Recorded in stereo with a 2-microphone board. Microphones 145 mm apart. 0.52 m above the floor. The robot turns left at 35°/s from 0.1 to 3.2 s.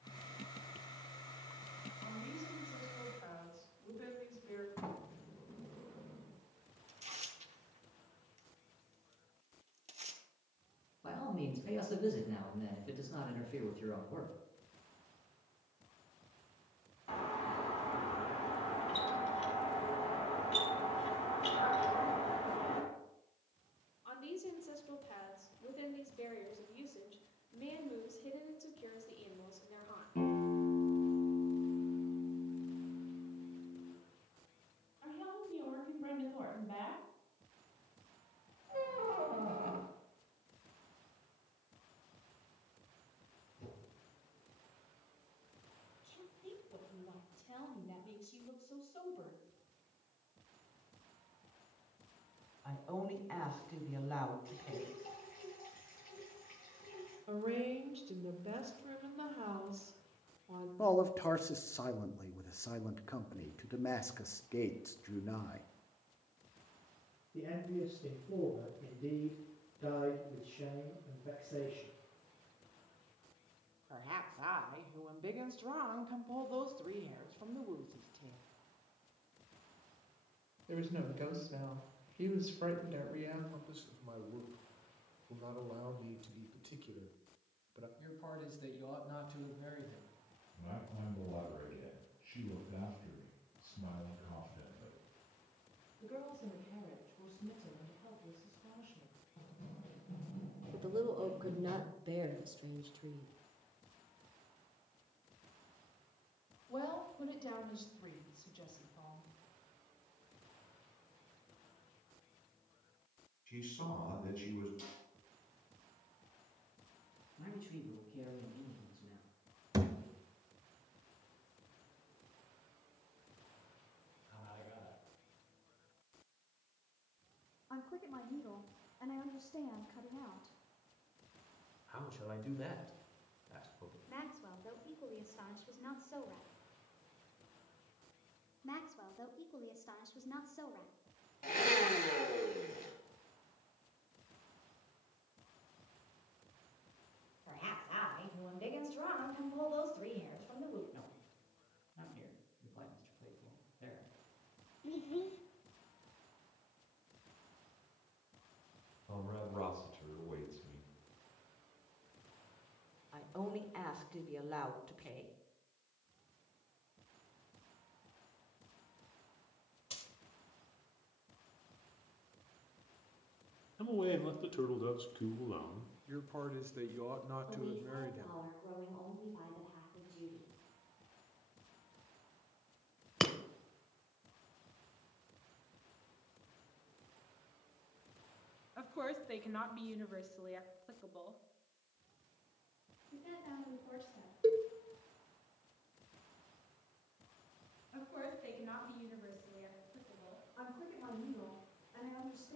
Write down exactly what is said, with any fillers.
On these ancestral paths, within these bare By all means, pay us a visit now and then if it does not interfere with your own work. On these ancestral paths, within these barriers of usage, man moves hidden and secures the animals in their haunt. Are Helen York and Brenda Thornton back? Can't think what you want to tell me that makes you look so sober. I only asked to be allowed to taste. Arranged in the best room in the house. On... All of Tarsus silently with a silent company to Damascus gates drew nigh. The envious informer indeed died with shame and vexation. Perhaps I, who am big and strong, can pull those three hairs from the woozy's tail. There was no ghost now. He was frightened at reality. The purpose of my work will not allow me to be particular, but your part is that you ought not to have married her. When I climbed the ladder again, she looked after me, smiling confidently. The girls in the carriage were smitten into helpless astonishment. But the little oak could not bear the strange tree. Well, put it down as three, suggested Paul. She saw that she was... My retriever will carry an beans now. I got it. I'm quick at my needle, and I understand cutting out. How shall I do that? Asked Booker. Maxwell, though equally astonished, was not so rapid. Maxwell, though equally astonished, was not so rapid. Perhaps I, who am big and strong, can pull those three hairs from the woot. No, not here, replied Mister Claypool. There. Comrade Rossiter awaits me. I only ask to be allowed to pay. Come away and let the turtle doves coo alone. Your part is that you ought not to have married him. Flower growing only by the path of duty. Of course, they cannot be universally applicable. Put that down on the porch step. Of course, they cannot be universally applicable. I'm quick at my needle, and I understand.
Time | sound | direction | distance
2.0 | a woman speaking | 65° left | 3.5 m
4.8 | a sliding door | 20° left (ahead or behind) | 2 m
6.9 | tearing paper | 50° right (ahead or behind) | 1.0 m
11.0 | a man speaking | 45° left (ahead or behind) | 5 m
17.1 | a doorbell | 45° left (ahead or behind) | 2 m
24.1 | a woman speaking | 45° left (ahead or behind) | 1.5 m
30.1 | a guitar | 80° left | 3 m
35.0 | a woman speaking | 45° left (ahead or behind) | 4 m
38.7 | a squeak | 80° right | 1.2 m
43.6 | a whoosh | 60° left (ahead or behind) | 4.5 m
46.0 | a woman speaking | 45° left (ahead or behind) | 3 m
52.6 | a woman speaking | 10° left (ahead or behind) | 3 m
54.5 | dripping | 80° left | 3 m
57.3 | a woman speaking | 45° right (ahead or behind) | 1.4 m
60.8 | a man speaking | 20° left (ahead or behind) | 0.7 m
67.3 | a man speaking | 45° left (ahead or behind) | 5 m
73.9 | a woman speaking | 35° right (ahead or behind) | 0.9 m
80.7 | a woman speaking | 55° right (ahead or behind) | 2 m
83.5 | a man speaking | 40° right (ahead or behind) | 1.5 m
88.0 | a man speaking | 30° left (ahead or behind) | 2.5 m
90.5 | a man speaking | 80° left | 5.5 m
96.0 | a woman speaking | 55° left (ahead or behind) | 6 m
99.4 | running footsteps | 50° left (ahead or behind) | 5.5 m
100.7 | a woman speaking | 35° right (ahead or behind) | 1.0 m
106.7 | a woman speaking | 35° left (ahead or behind) | 2 m
113.5 | a man speaking | 75° left (ahead or behind) | 5 m
114.8 | a snare drum | 65° left (ahead or behind) | 5.5 m
117.4 | a man speaking | 75° left (ahead or behind) | 4.5 m
119.7 | a thud | 25° right (ahead or behind) | 0.9 m
124.3 | a man speaking | 35° left (ahead or behind) | 6 m
127.7 | a woman speaking | 25° left (ahead or behind) | 0.8 m
131.9 | a man speaking | centre (ahead or behind) | 2 m
134.1 | a woman speaking | 15° left (ahead or behind) | 1.5 m
138.6 | a woman speaking | 25° left (ahead or behind) | 1.1 m
141.4 | a blender | 70° left (ahead or behind) | 2.0 m
147.5 | a woman speaking | 45° left (ahead or behind) | 2.5 m
150.9 | a man speaking | 60° left (ahead or behind) | 4 m
154.8 | a child speaking | 45° left (ahead or behind) | 0.6 m
159.1 | a man speaking | 60° left (ahead or behind) | 3 m
163.1 | a woman speaking | 5° right (ahead or behind) | 1.6 m
169.9 | a dropped coin | 40° left (ahead or behind) | 1.1 m
173.8 | a man speaking | 35° left (ahead or behind) | 1.0 m
176.1 | a man speaking | 15° right (ahead or behind) | 0.7 m
177.5 | a woman speaking | 45° left (ahead or behind) | 2 m
183.2 | breaking glass | centre (ahead or behind) | 0.6 m
188.8 | a woman speaking | centre (ahead or behind) | 0.8 m
193.1 | a woman speaking | 65° left (ahead or behind) | 4 m
194.4 | a cowbell | 35° right (ahead or behind) | 0.6 m
197.9 | a woman speaking | 65° left (ahead or behind) | 4 m
200.6 | a woman speaking | 35° left (ahead or behind) | 5.5 m